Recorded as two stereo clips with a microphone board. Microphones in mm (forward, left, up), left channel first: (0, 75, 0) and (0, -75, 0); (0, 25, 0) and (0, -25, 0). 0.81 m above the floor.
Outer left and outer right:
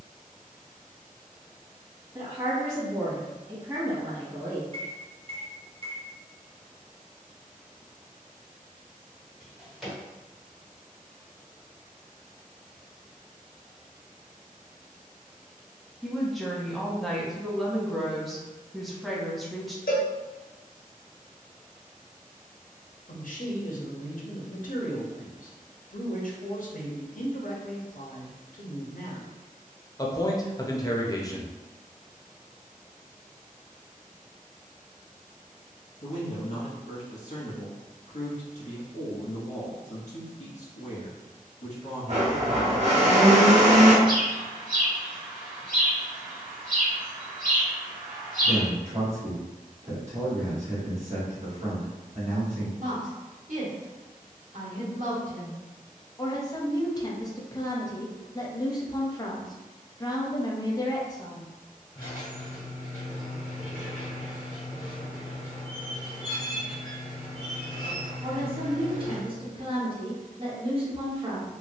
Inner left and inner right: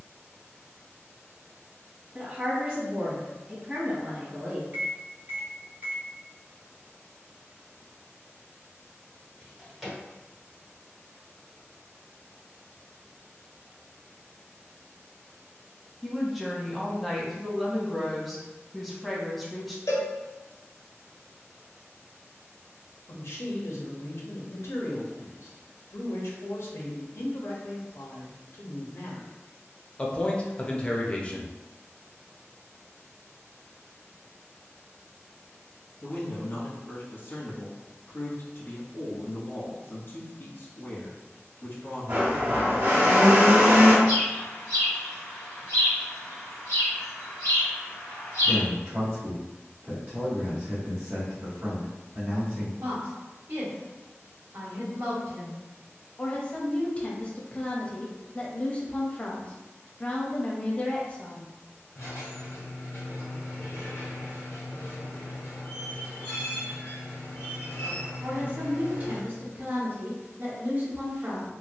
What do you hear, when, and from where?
2.1 s a woman speaking: 15° right (ahead or behind), 1.0 m
4.7 s a microwave: 40° right (ahead or behind), 0.6 m
9.4 s a drawer: centre (ahead or behind), 1.3 m
16.0 s a woman speaking: centre (ahead or behind), 0.7 m
19.9 s a cowbell: 85° left, 0.8 m
23.1 s a man speaking: 65° left (ahead or behind), 0.9 m
30.0 s a man speaking: 25° left (ahead or behind), 0.5 m
36.0 s a man speaking: 50° left (ahead or behind), 1.4 m
42.1 s a blender: 50° right (ahead or behind), 0.9 m
44.1 s a bird: 80° left, 1.6 m
48.4 s a man speaking: 50° right (ahead or behind), 1.5 m
52.8 s a woman speaking: 55° right (ahead or behind), 1.2 m
56.2 s a woman speaking: 25° left (ahead or behind), 0.7 m
62.0 s a squeak: 65° left (ahead or behind), 1.6 m
68.2 s a woman speaking: 35° right (ahead or behind), 1.1 m